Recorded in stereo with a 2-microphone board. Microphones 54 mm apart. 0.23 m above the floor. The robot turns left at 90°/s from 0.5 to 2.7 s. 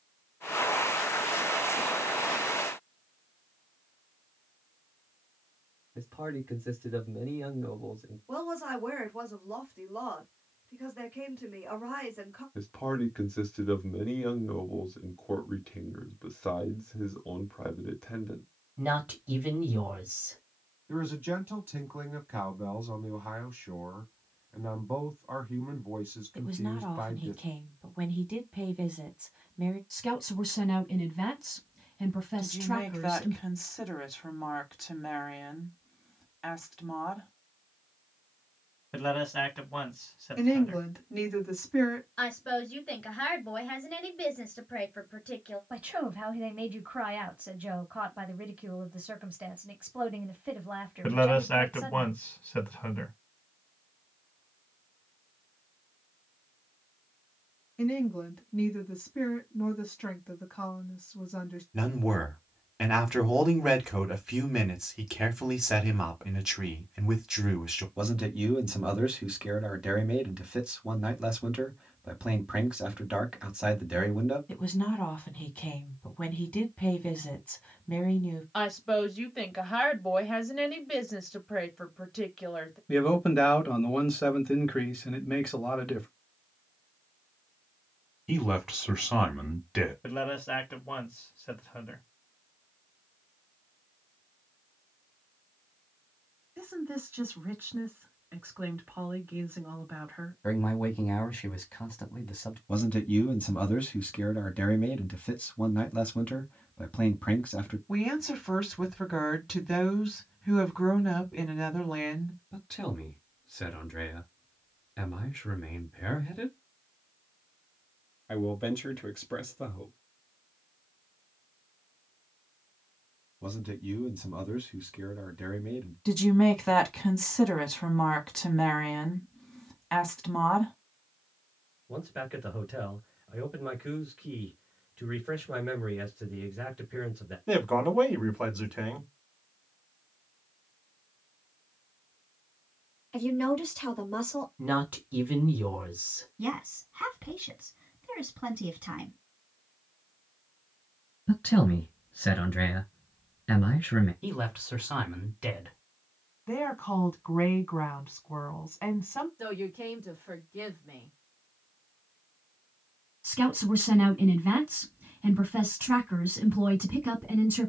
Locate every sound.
6.0 s a man speaking: 40° right (ahead or behind), 1.7 m
8.3 s a woman speaking: 20° right (ahead or behind), 1.7 m
12.6 s a man speaking: 15° left (ahead or behind), 1.0 m
18.8 s a woman speaking: 25° right (ahead or behind), 1.9 m
20.9 s a man speaking: 35° right (ahead or behind), 1.8 m
26.4 s a woman speaking: 20° right (ahead or behind), 1.0 m
29.9 s a woman speaking: 5° right (ahead or behind), 1.6 m
32.4 s a woman speaking: centre (ahead or behind), 1.0 m
38.9 s a man speaking: 5° left (ahead or behind), 1.3 m
40.4 s a woman speaking: 5° right (ahead or behind), 1.5 m
42.2 s a woman speaking: 20° left (ahead or behind), 1.6 m
45.7 s a woman speaking: 25° right (ahead or behind), 1.1 m
51.0 s a man speaking: 25° left (ahead or behind), 1.4 m
57.8 s a woman speaking: 20° left (ahead or behind), 1.1 m
61.7 s a man speaking: 10° right (ahead or behind), 1.1 m
68.0 s a man speaking: 20° right (ahead or behind), 1.1 m
74.5 s a woman speaking: 20° left (ahead or behind), 1.3 m
78.5 s a woman speaking: centre (ahead or behind), 1.0 m
82.9 s a man speaking: 5° left (ahead or behind), 1.0 m
88.3 s a man speaking: 10° right (ahead or behind), 1.4 m
90.0 s a man speaking: 20° left (ahead or behind), 1.0 m
96.6 s a woman speaking: 45° right (ahead or behind), 1.8 m
100.4 s a man speaking: 25° left (ahead or behind), 1.0 m
102.7 s a man speaking: 25° left (ahead or behind), 1.0 m
107.9 s a woman speaking: 5° right (ahead or behind), 1.5 m
112.5 s a man speaking: 5° left (ahead or behind), 1.6 m
118.3 s a man speaking: 10° left (ahead or behind), 1.3 m
123.4 s a man speaking: 25° right (ahead or behind), 1.4 m
126.0 s a woman speaking: 10° left (ahead or behind), 1.1 m
131.9 s a man speaking: 15° right (ahead or behind), 1.5 m
137.5 s a man speaking: 15° right (ahead or behind), 1.1 m
143.1 s a woman speaking: 15° left (ahead or behind), 1.1 m
144.6 s a woman speaking: 30° right (ahead or behind), 1.6 m
146.4 s a woman speaking: 25° right (ahead or behind), 1.9 m
151.3 s a man speaking: 25° left (ahead or behind), 1.7 m
154.2 s a man speaking: 20° right (ahead or behind), 1.8 m
156.5 s a woman speaking: 35° left (ahead or behind), 1.1 m
159.4 s a woman speaking: 35° right (ahead or behind), 1.5 m
163.2 s a woman speaking: 30° right (ahead or behind), 1.9 m